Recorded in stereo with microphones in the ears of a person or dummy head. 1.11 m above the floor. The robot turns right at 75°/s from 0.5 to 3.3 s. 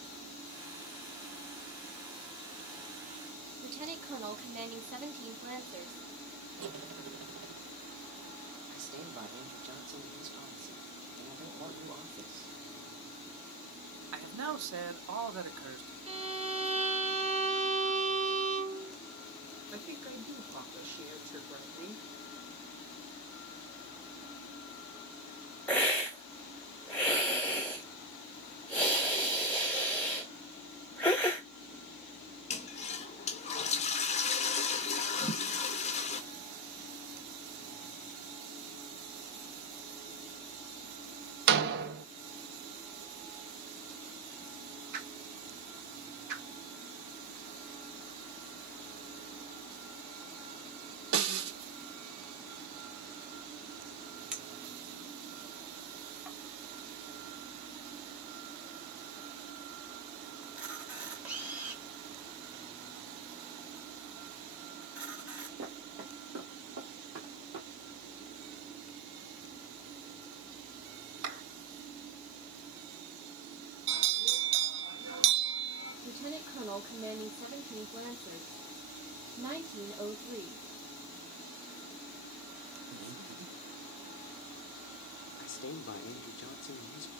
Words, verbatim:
Lieutenant Colonel commanding seventeenth Lancers. I stand by Ranger Johnson and his policy, and I don't want new office. I have now said all that occurs to me. I think I do, Papa, she answered brightly. Lieutenant Colonel commanding seventeenth Lancers, nineteen oh three. I stand by Andrew Johnson and his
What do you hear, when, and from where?
3.6 s a woman speaking: 40° right (ahead or behind), 1.9 m
6.6 s cutlery clinking: 65° right (ahead or behind), 1.3 m
8.7 s a man speaking: 45° right (ahead or behind), 2.5 m
14.1 s a man speaking: 80° right, 1.3 m
16.1 s a violin: 35° right (ahead or behind), 2.5 m
19.7 s a woman speaking: 15° right (ahead or behind), 1.6 m
25.7 s a hiss: 10° left (ahead or behind), 1.2 m
32.5 s a toilet flushing: 30° left (ahead or behind), 0.7 m
35.2 s a thud: centre (ahead or behind), 0.8 m
41.5 s a door slam: 55° right (ahead or behind), 0.8 m
44.9 s a whoosh: 50° right (ahead or behind), 1.4 m
51.1 s a snare drum: 85° right, 2.5 m
54.3 s a clink: 5° right (ahead or behind), 0.6 m
60.4 s a camera shutter: 10° right (ahead or behind), 2 m
65.6 s footsteps: 45° right (ahead or behind), 1.5 m; by 67.7 s 65° right (ahead or behind), 2.5 m
71.2 s a clap: 65° right (ahead or behind), 3.5 m
73.9 s a bell: 55° right (ahead or behind), 1.1 m
76.0 s a woman speaking: 15° right (ahead or behind), 1.0 m
82.9 s breathing: 65° right (ahead or behind), 1.4 m
85.4 s a man speaking: 55° left (ahead or behind), 0.6 m